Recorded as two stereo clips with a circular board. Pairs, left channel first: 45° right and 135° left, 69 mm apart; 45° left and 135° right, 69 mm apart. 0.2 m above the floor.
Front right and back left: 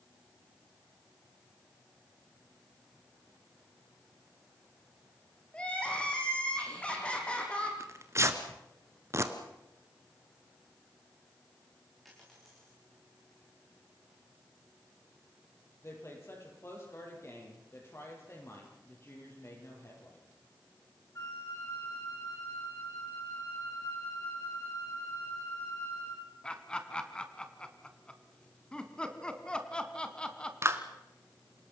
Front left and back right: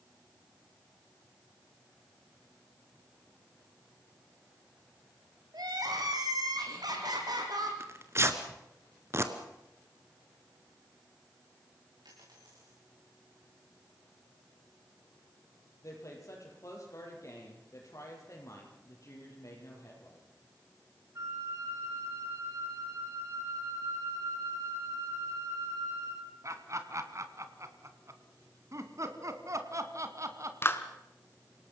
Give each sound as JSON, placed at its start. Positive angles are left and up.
{"t": 5.5, "sound": "crying", "azimuth_deg": -120, "distance_m": 4.0}
{"t": 7.8, "sound": "tearing paper", "azimuth_deg": 180, "distance_m": 1.8}
{"t": 12.1, "sound": "a dropped coin", "azimuth_deg": -135, "distance_m": 8.0}
{"t": 15.8, "sound": "a woman speaking", "azimuth_deg": 5, "distance_m": 7.0}
{"t": 21.1, "sound": "a flute", "azimuth_deg": -90, "distance_m": 6.0}
{"t": 26.4, "sound": "laughter", "azimuth_deg": -120, "distance_m": 2.5}
{"t": 30.6, "sound": "a clap", "azimuth_deg": 90, "distance_m": 1.6}